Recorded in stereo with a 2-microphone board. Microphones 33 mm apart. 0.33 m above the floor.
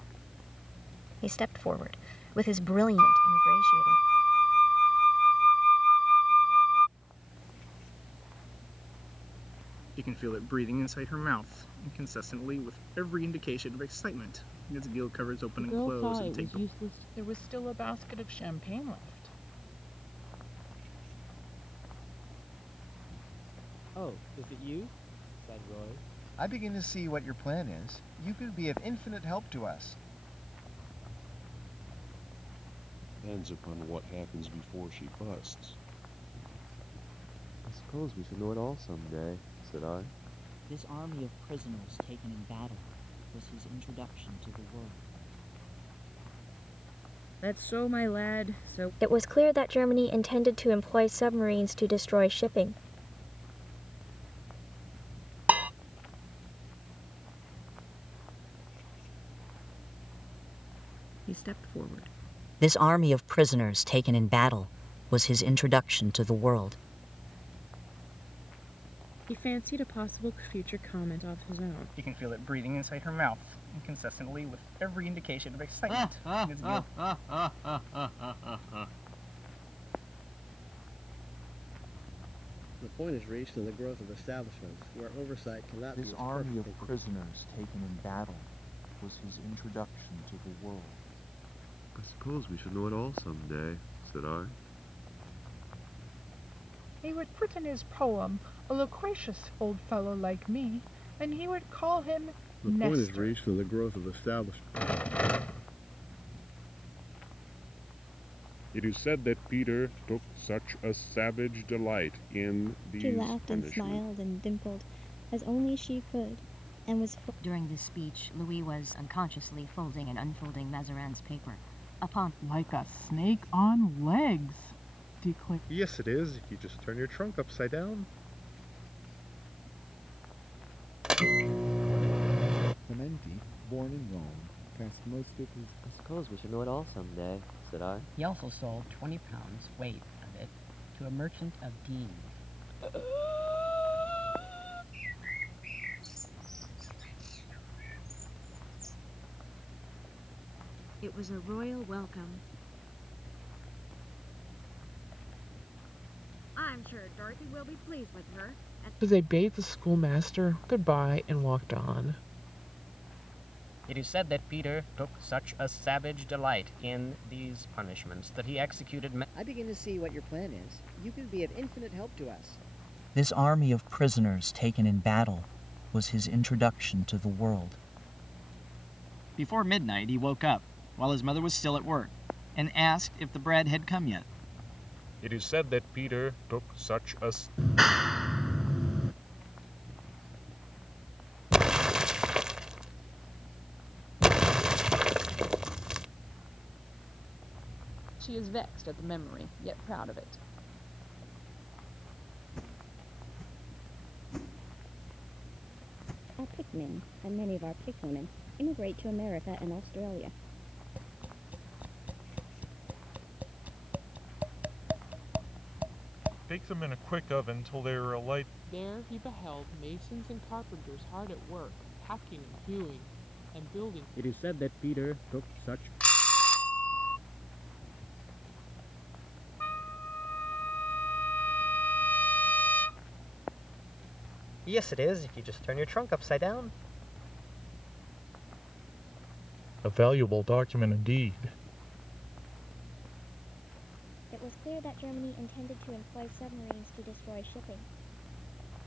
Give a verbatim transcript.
He stepped forward, with his brilliant, ingratiating... You can feel it breathing inside her mouth, inconsistently, with every indication of excitement, as gill covers open and close and take them. There was still a basket of champagne left. Oh, is it you? Said Roy. I begin to see what your plan is. You could be of infinite help to us. Depends upon what happens before she busts. I suppose we should know it all someday, said I. This army of prisoners taken in battle was his introduction to the world. That's so, my lad, so... It was clear that Germany intended to employ submarines to destroy shipping. He stepped forward. This army of prisoners taken in battle was his introduction to the world. He fancied a possible future comment of his own. You can feel it breathing inside her mouth, inconsistently, with every indication of excitement. Ah, ah, ah, ah, ah, ah, ah, ah, ah. The point is reached in the growth of establishments where oversight cannot be... This army of prisoners taken in battle was his introduction to the world. I suppose we should know it all someday, said I. He would put in his poem, a loquacious old fellow like me, and he would call him The Nestor. Point is reached in the growth of establishment. It is said that Peter took such a savage delight in these She laughed and smiled and dimpled, as only she could, and was... During this speech, Louis was unconsciously folding and unfolding Mazarin's paper. Upon... Like a snake on legs, declared... Yes, it is, if you just turn your trunk upside down. Clementi, born in Rome, passed most of his... I suppose we should know it all someday, said I. He also sold twenty pounds weight of it to a merchant of Dean. It was a royal welcome. I'm sure Dorothy will be pleased with her. So they bade the schoolmaster goodbye and walked on. It is said that Peter took such a savage delight in these punishments that he executed... Ma I begin to see what your plan is. You could be of infinite help to us. This army of prisoners taken in battle was his introduction to the world. Before midnight, he woke up, while his mother was still at work, and asked if the bread had come yet. It is said that Peter took such a... She is vexed at the memory, yet proud of it. Our pickmen, and many of our pickwomen, immigrate to America and Australia. Bake them in a quick oven till they are a light. There he beheld masons and carpenters hard at work, hacking and hewing, and building. It is said that Peter took such... Yes, it is, if you just turn your trunk upside down. A valuable document indeed. It was clear that Germany intended to employ submarines to destroy shipping.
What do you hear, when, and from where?
1.2 s a woman speaking: 25° left (ahead or behind)
3.0 s a flute: 15° left (ahead or behind)
10.0 s a man speaking: 5° left (ahead or behind)
15.6 s a woman speaking: 60° left (ahead or behind)
17.2 s a woman speaking: 35° left (ahead or behind)
23.9 s a man speaking: 60° left (ahead or behind)
26.4 s a man speaking: 40° left (ahead or behind)
33.2 s a man speaking: 15° right (ahead or behind)
37.6 s a man speaking: 15° left (ahead or behind)
40.7 s a man speaking: 30° right (ahead or behind)
47.4 s a woman speaking: 70° left (ahead or behind)
49.0 s a woman speaking: centre (ahead or behind)
55.5 s dishes clattering: 60° right (ahead or behind)
61.3 s a woman speaking: 40° left (ahead or behind)
62.6 s a man speaking: 10° right (ahead or behind)
69.3 s a woman speaking: 80° left
72.0 s a man speaking: 55° right (ahead or behind)
75.9 s laughter: 15° right (ahead or behind)
82.8 s a man speaking: centre (ahead or behind)
86.0 s a man speaking: 65° left (ahead or behind)
92.0 s a man speaking: 65° left (ahead or behind)
97.0 s a woman speaking: 40° right (ahead or behind)
102.6 s a man speaking: 60° left (ahead or behind)
104.7 s a rattle: 45° left (ahead or behind)
108.7 s a man speaking: 50° left (ahead or behind)
113.0 s a woman speaking: 15° left (ahead or behind)
117.4 s a woman speaking: 50° left (ahead or behind)
122.4 s a woman speaking: 50° left (ahead or behind)
125.7 s a man speaking: 15° left (ahead or behind)
131.0 s a microwave: 25° right (ahead or behind)
132.8 s a man speaking: 65° left (ahead or behind)
135.8 s a man speaking: 65° left (ahead or behind)
138.2 s a man speaking: 55° right (ahead or behind)
142.7 s breathing: 40° left (ahead or behind)
144.9 s a bird: 15° left (ahead or behind)
151.0 s a woman speaking: 5° right (ahead or behind)
156.6 s a woman speaking: 75° left (ahead or behind)
159.0 s a woman speaking: 10° right (ahead or behind)
163.9 s a man speaking: 40° right (ahead or behind)
169.3 s a man speaking: 25° right (ahead or behind)
173.2 s a man speaking: 10° left (ahead or behind)
179.4 s a man speaking: 10° left (ahead or behind)
185.2 s a man speaking: 25° right (ahead or behind)
187.6 s a clap: 10° right (ahead or behind)
191.5 s an explosion: 25° right (ahead or behind)
198.2 s a woman speaking: 30° left (ahead or behind)
202.6 s a whoosh: 15° left (ahead or behind)
206.4 s a woman speaking: 50° right (ahead or behind)
211.0 s tapping: 55° right (ahead or behind)
216.5 s a man speaking: 20° right (ahead or behind)
218.7 s a woman speaking: 20° left (ahead or behind)
224.2 s a man speaking: 70° left (ahead or behind)
226.0 s a bell: 40° left (ahead or behind)
229.6 s a trumpet: 70° left (ahead or behind)
234.7 s a man speaking: 25° left (ahead or behind)
239.8 s a man speaking: 15° right (ahead or behind)
244.3 s a woman speaking: 80° left